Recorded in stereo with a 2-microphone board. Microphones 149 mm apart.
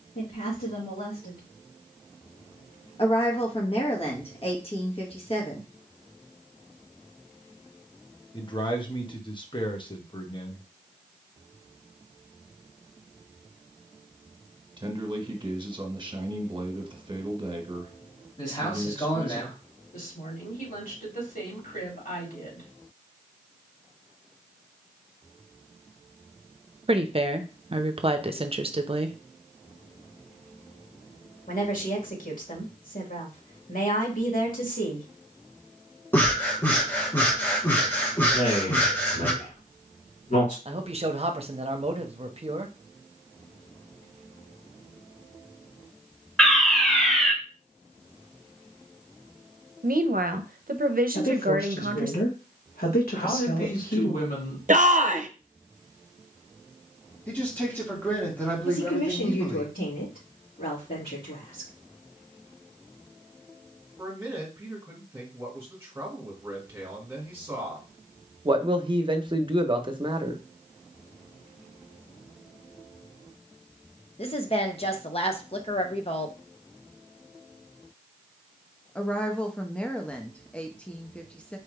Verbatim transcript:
It passed it unmolested. Arrival from Maryland, eighteen fifty-seven. It drives me to despair, said Ferdinand. Tenderly he gazes on the shining blade of the fatal dagger. This house is gone now. This morning he lunched at the same crib I did. Pretty fair, I replied disinterestedly. Whenever she executes them, said Ralph, may I be there to see. Nay, nay. Not. I hope you showed Hopperson that our motives were pure. Meanwhile, the provisions regarding contraception. Had they took How did these two women die? He just takes it for granted that I believe everything he believes. Has he commissioned you to obtain it? Ralph ventured to ask. For a minute, Peter couldn't think what was the trouble with Redtail, and then he saw. What will he eventually do about this matter? This has been just the last flicker of revolt. Arrival from Maryland, eighteen fifty-six.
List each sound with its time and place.
0.1 s a woman speaking: 80° left, 2 m
3.0 s a woman speaking: 40° left (ahead or behind), 1.7 m
8.3 s a man speaking: 35° left (ahead or behind), 1.1 m
14.8 s a man speaking: 30° right (ahead or behind), 1.1 m
18.4 s a man speaking: 35° left (ahead or behind), 2.5 m
19.9 s a woman speaking: 80° left, 3 m
26.9 s a woman speaking: 40° right (ahead or behind), 0.7 m
31.5 s a woman speaking: 70° left (ahead or behind), 2 m
36.1 s breathing: 10° left (ahead or behind), 1.2 m
38.3 s a man speaking: 55° left (ahead or behind), 3.5 m
40.6 s a man speaking: 45° right (ahead or behind), 0.8 m
46.4 s a fire alarm: 5° left (ahead or behind), 1.5 m
49.8 s a woman speaking: 75° right (ahead or behind), 0.7 m
51.1 s a woman speaking: 90° left, 1.3 m
53.1 s a man speaking: 80° left, 2.5 m
54.7 s a shout: 60° right (ahead or behind), 0.7 m
57.3 s a man speaking: 10° left (ahead or behind), 1.6 m
58.6 s a woman speaking: 80° left, 2.5 m
64.0 s a man speaking: 15° right (ahead or behind), 1.9 m
68.5 s a man speaking: 35° right (ahead or behind), 0.8 m
74.2 s a woman speaking: 40° left (ahead or behind), 1.0 m
79.0 s a woman speaking: 10° left (ahead or behind), 0.6 m